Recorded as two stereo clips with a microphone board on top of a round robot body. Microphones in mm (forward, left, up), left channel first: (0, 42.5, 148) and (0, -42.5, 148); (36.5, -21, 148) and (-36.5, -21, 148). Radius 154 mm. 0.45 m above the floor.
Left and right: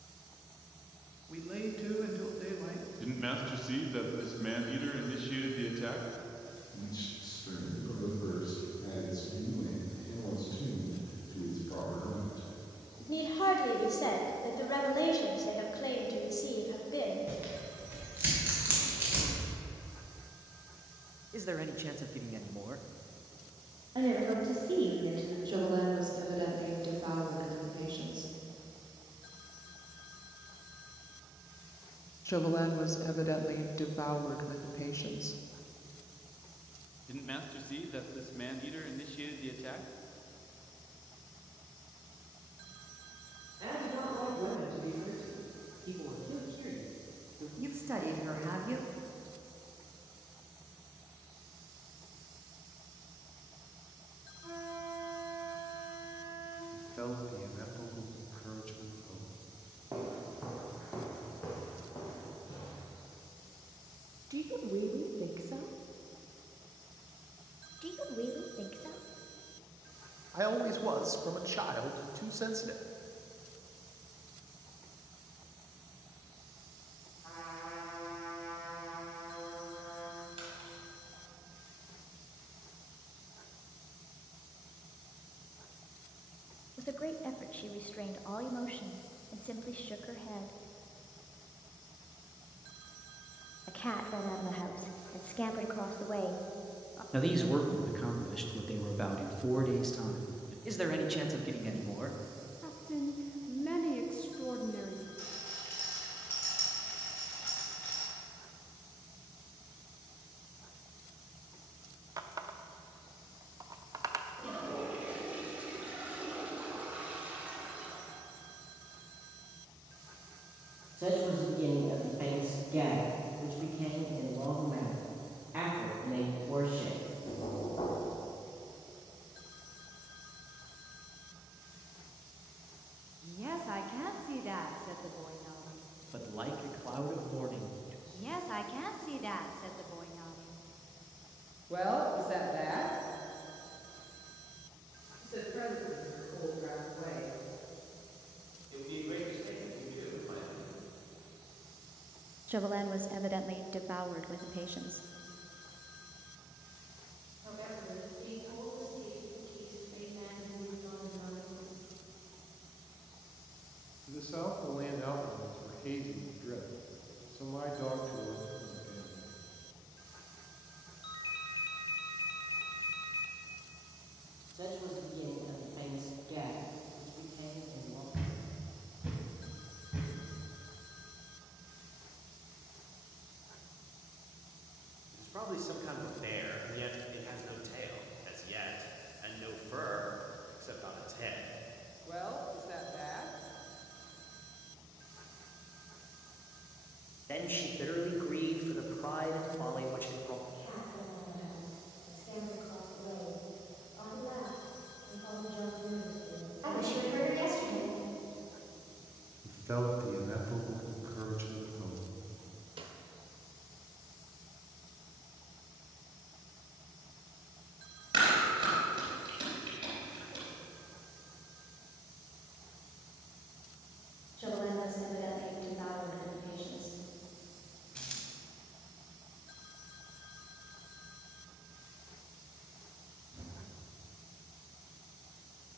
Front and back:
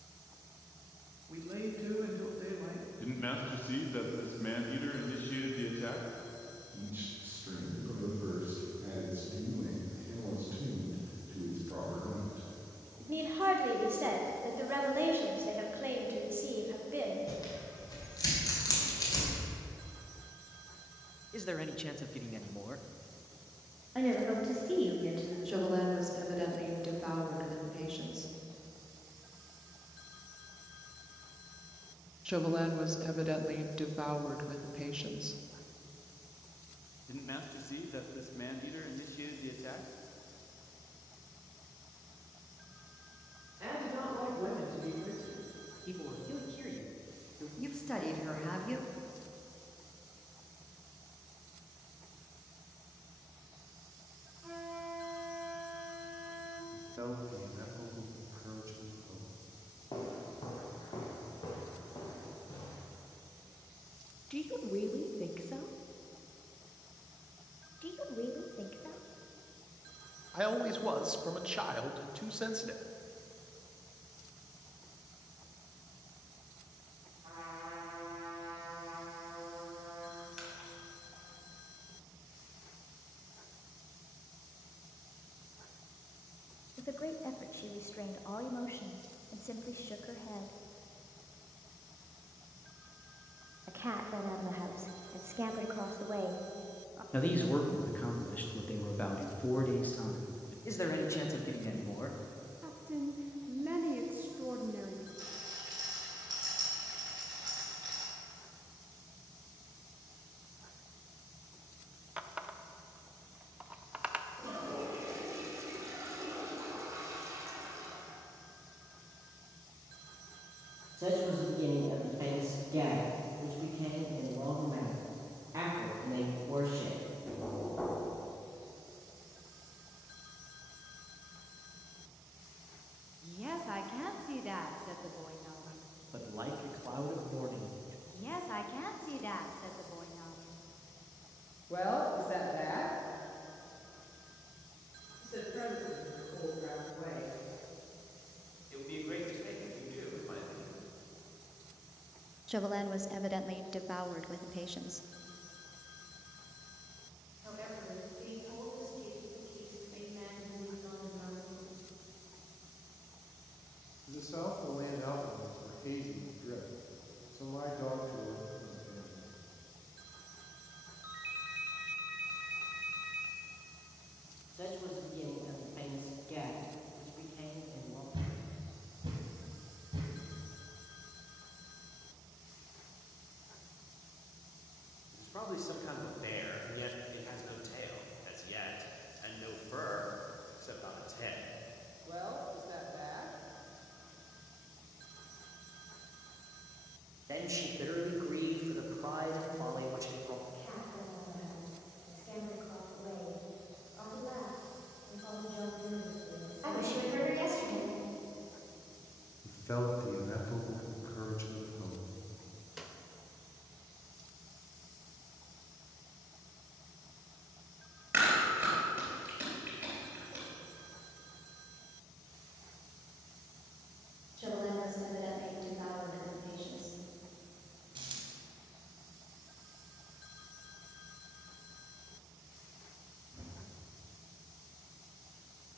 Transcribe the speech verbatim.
We lay to until daylight. Didn't Master see that this man-eater initiated the attack? Each strand of the first had its due length and was tuned to its proper note. It need hardly be said that the revelations they have claimed to receive have been... Is there any chance of getting any more? I never hope to see you get to that. Chauvelin was evidently devoured with impatience. Chauvelin was evidently devoured with impatience. Didn't Master see that this man-eater initiated the attack? Anne did not like women, to be Christian. People were really curious. You've studied her, have you? Felt the ineffable encouragement of Do you really think so? Do you really think so? I always was, from a child, too sensitive. With a great effort, she restrained all emotion and simply shook her head. A cat ran out of the house and scampered across the way. Now these workmen accomplished what they were about in four days' time. Is there any chance of getting any more? Captain, many extraordinary... Such was the beginning of the famous gag, which became in longer manner after Le Porcher. Yes, I can see that, said the boy nodding. But like a cloud of morning. Yes, I can see that, said the boy nodding. Well, is that bad? He said presently with her cold, rapid way. It would be a great mistake if you do, in my opinion. Chauvelin was evidently devoured with impatience. However, being told the stage of the case to any man who would have gone in our room. To the south, the land outlines were hazy with drift, so my dog tour was abandoned. Such was the beginning of the famous gag, which became in long. It's probably some kind of a bear, and yet it has no tail, as yet, and no fur, except on its head. Well, is that bad? Then she bitterly grieved for the pride and folly which had brought... A cat ran out of the house and scampered across the way. Arthur laughed and called me John Grimmer's spirit. I wish you had heard her yesterday. He felt the ineffable encouragement of... Chauvelin was evidently devoured with impatience.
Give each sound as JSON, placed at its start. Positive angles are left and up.
{"t": 1.3, "sound": "a man speaking", "azimuth_deg": -165, "distance_m": 1.4}
{"t": 3.0, "sound": "a man speaking", "azimuth_deg": -10, "distance_m": 1.1}
{"t": 6.7, "sound": "a man speaking", "azimuth_deg": 125, "distance_m": 1.9}
{"t": 13.0, "sound": "a woman speaking", "azimuth_deg": 125, "distance_m": 1.4}
{"t": 17.3, "sound": "tearing paper", "azimuth_deg": -25, "distance_m": 2.5}
{"t": 21.3, "sound": "a man speaking", "azimuth_deg": -75, "distance_m": 0.8}
{"t": 23.9, "sound": "a woman speaking", "azimuth_deg": -95, "distance_m": 1.2}
{"t": 25.4, "sound": "a woman speaking", "azimuth_deg": -100, "distance_m": 2.0}
{"t": 32.2, "sound": "a woman speaking", "azimuth_deg": 105, "distance_m": 0.9}
{"t": 37.1, "sound": "a man speaking", "azimuth_deg": 20, "distance_m": 0.9}
{"t": 43.6, "sound": "a woman speaking", "azimuth_deg": -130, "distance_m": 2.5}
{"t": 45.9, "sound": "a man speaking", "azimuth_deg": -85, "distance_m": 1.3}
{"t": 47.6, "sound": "a woman speaking", "azimuth_deg": -70, "distance_m": 1.4}
{"t": 54.4, "sound": "a flute", "azimuth_deg": -115, "distance_m": 0.9}
{"t": 56.7, "sound": "a man speaking", "azimuth_deg": 165, "distance_m": 1.4}
{"t": 59.9, "sound": "footsteps", "azimuth_deg": -25, "distance_m": 2.0}
{"t": 64.3, "sound": "a woman speaking", "azimuth_deg": -75, "distance_m": 0.9}
{"t": 67.8, "sound": "a woman speaking", "azimuth_deg": 20, "distance_m": 0.7}
{"t": 70.3, "sound": "a man speaking", "azimuth_deg": -105, "distance_m": 0.9}
{"t": 77.2, "sound": "a trumpet", "azimuth_deg": 160, "distance_m": 3.5}
{"t": 80.3, "sound": "a splash", "azimuth_deg": -95, "distance_m": 2.0}
{"t": 86.8, "sound": "a woman speaking", "azimuth_deg": 25, "distance_m": 0.8}
{"t": 93.7, "sound": "a woman speaking", "azimuth_deg": 155, "distance_m": 1.1}
{"t": 97.1, "sound": "a man speaking", "azimuth_deg": 10, "distance_m": 1.1}
{"t": 100.7, "sound": "a man speaking", "azimuth_deg": -5, "distance_m": 1.4}
{"t": 102.6, "sound": "a woman speaking", "azimuth_deg": 155, "distance_m": 0.9}
{"t": 105.2, "sound": "a rattle", "azimuth_deg": 155, "distance_m": 3.5}
{"t": 112.2, "sound": "a running tap", "azimuth_deg": -110, "distance_m": 0.7}
{"t": 114.4, "sound": "a toilet flushing", "azimuth_deg": -155, "distance_m": 1.8}
{"t": 121.0, "sound": "a man speaking", "azimuth_deg": -150, "distance_m": 1.6}
{"t": 127.2, "sound": "knocking", "azimuth_deg": 85, "distance_m": 1.1}
{"t": 133.2, "sound": "a woman speaking", "azimuth_deg": -120, "distance_m": 0.8}
{"t": 136.1, "sound": "a man speaking", "azimuth_deg": -150, "distance_m": 1.3}
{"t": 138.1, "sound": "a woman speaking", "azimuth_deg": 20, "distance_m": 1.0}
{"t": 141.7, "sound": "a woman speaking", "azimuth_deg": -15, "distance_m": 1.3}
{"t": 145.2, "sound": "a woman speaking", "azimuth_deg": 40, "distance_m": 2.5}
{"t": 148.7, "sound": "a man speaking", "azimuth_deg": -70, "distance_m": 2.5}
{"t": 152.5, "sound": "a woman speaking", "azimuth_deg": -100, "distance_m": 0.7}
{"t": 157.4, "sound": "a woman speaking", "azimuth_deg": -115, "distance_m": 3.5}
{"t": 164.1, "sound": "a man speaking", "azimuth_deg": 20, "distance_m": 1.1}
{"t": 171.0, "sound": "a ringtone", "azimuth_deg": 120, "distance_m": 0.7}
{"t": 174.5, "sound": "a man speaking", "azimuth_deg": -65, "distance_m": 1.8}
{"t": 178.1, "sound": "a thud", "azimuth_deg": -170, "distance_m": 1.3}
{"t": 185.1, "sound": "a man speaking", "azimuth_deg": -40, "distance_m": 1.4}
{"t": 192.1, "sound": "a woman speaking", "azimuth_deg": 180, "distance_m": 1.4}
{"t": 197.3, "sound": "a man speaking", "azimuth_deg": 150, "distance_m": 1.4}
{"t": 200.5, "sound": "a woman speaking", "azimuth_deg": 75, "distance_m": 3.0}
{"t": 206.6, "sound": "a woman speaking", "azimuth_deg": -135, "distance_m": 3.0}
{"t": 209.4, "sound": "a man speaking", "azimuth_deg": -40, "distance_m": 1.6}
{"t": 212.8, "sound": "a snare drum", "azimuth_deg": -90, "distance_m": 0.8}
{"t": 218.1, "sound": "chewing", "azimuth_deg": -115, "distance_m": 3.5}
{"t": 224.4, "sound": "a woman speaking", "azimuth_deg": 160, "distance_m": 3.5}
{"t": 227.9, "sound": "a dropped coin", "azimuth_deg": 170, "distance_m": 0.6}
{"t": 233.3, "sound": "an explosion", "azimuth_deg": -135, "distance_m": 1.5}